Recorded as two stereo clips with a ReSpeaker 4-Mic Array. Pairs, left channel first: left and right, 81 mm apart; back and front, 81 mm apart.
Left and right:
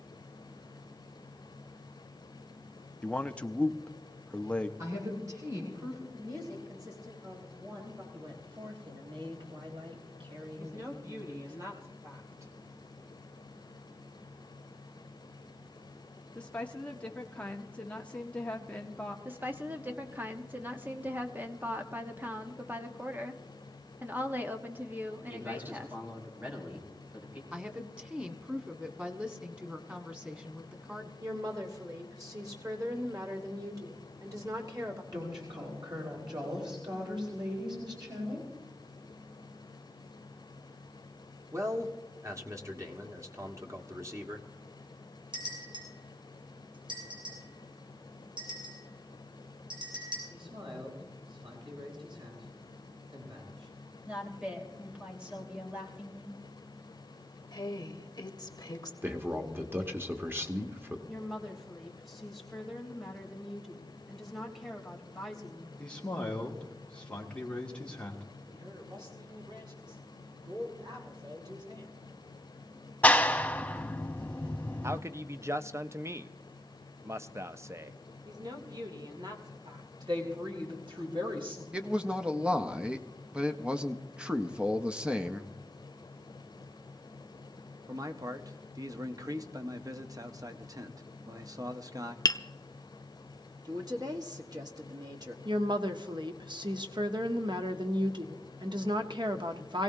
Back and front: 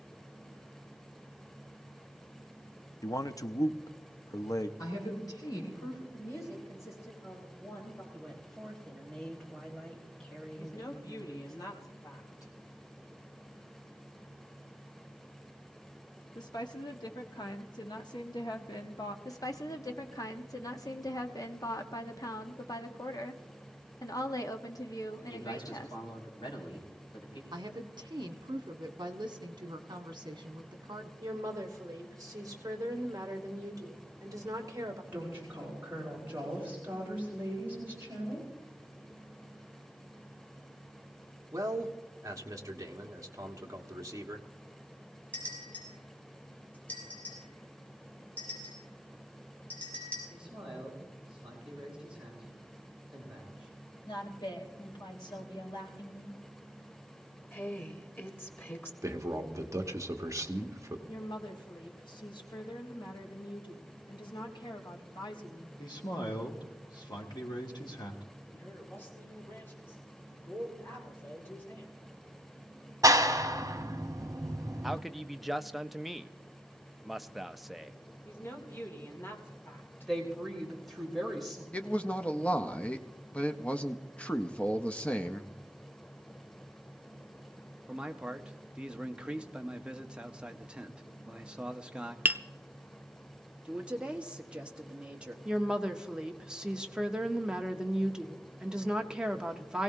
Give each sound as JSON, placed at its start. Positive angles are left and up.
{"t": 3.0, "sound": "a man speaking", "azimuth_deg": 160, "distance_m": 0.7}
{"t": 4.8, "sound": "a woman speaking", "azimuth_deg": -140, "distance_m": 7.0}
{"t": 6.1, "sound": "a woman speaking", "azimuth_deg": -130, "distance_m": 8.0}
{"t": 8.1, "sound": "a woman speaking", "azimuth_deg": -100, "distance_m": 3.5}
{"t": 10.6, "sound": "a woman speaking", "azimuth_deg": -140, "distance_m": 3.5}
{"t": 16.4, "sound": "a woman speaking", "azimuth_deg": 165, "distance_m": 1.0}
{"t": 19.2, "sound": "a woman speaking", "azimuth_deg": -155, "distance_m": 1.1}
{"t": 25.3, "sound": "a man speaking", "azimuth_deg": -165, "distance_m": 4.5}
{"t": 27.5, "sound": "a woman speaking", "azimuth_deg": -20, "distance_m": 1.6}
{"t": 31.2, "sound": "a woman speaking", "azimuth_deg": -45, "distance_m": 2.5}
{"t": 35.1, "sound": "a woman speaking", "azimuth_deg": -65, "distance_m": 4.5}
{"t": 41.5, "sound": "a man speaking", "azimuth_deg": -45, "distance_m": 1.4}
{"t": 45.3, "sound": "a bell", "azimuth_deg": -110, "distance_m": 5.0}
{"t": 50.3, "sound": "a man speaking", "azimuth_deg": -80, "distance_m": 9.0}
{"t": 54.0, "sound": "a woman speaking", "azimuth_deg": -165, "distance_m": 3.5}
{"t": 57.5, "sound": "a woman speaking", "azimuth_deg": 120, "distance_m": 1.6}
{"t": 59.0, "sound": "a man speaking", "azimuth_deg": -35, "distance_m": 1.3}
{"t": 61.1, "sound": "a woman speaking", "azimuth_deg": 180, "distance_m": 3.0}
{"t": 65.8, "sound": "a man speaking", "azimuth_deg": 165, "distance_m": 2.0}
{"t": 68.5, "sound": "a man speaking", "azimuth_deg": -120, "distance_m": 5.0}
{"t": 73.0, "sound": "a clap", "azimuth_deg": 20, "distance_m": 1.0}
{"t": 74.8, "sound": "a man speaking", "azimuth_deg": -85, "distance_m": 0.5}
{"t": 78.2, "sound": "a woman speaking", "azimuth_deg": -120, "distance_m": 2.5}
{"t": 80.1, "sound": "a woman speaking", "azimuth_deg": -90, "distance_m": 3.0}
{"t": 81.7, "sound": "a man speaking", "azimuth_deg": -140, "distance_m": 0.7}
{"t": 87.9, "sound": "a man speaking", "azimuth_deg": -75, "distance_m": 0.8}
{"t": 92.2, "sound": "tapping", "azimuth_deg": 60, "distance_m": 0.6}
{"t": 93.7, "sound": "a woman speaking", "azimuth_deg": -75, "distance_m": 1.3}
{"t": 95.5, "sound": "a woman speaking", "azimuth_deg": -80, "distance_m": 1.1}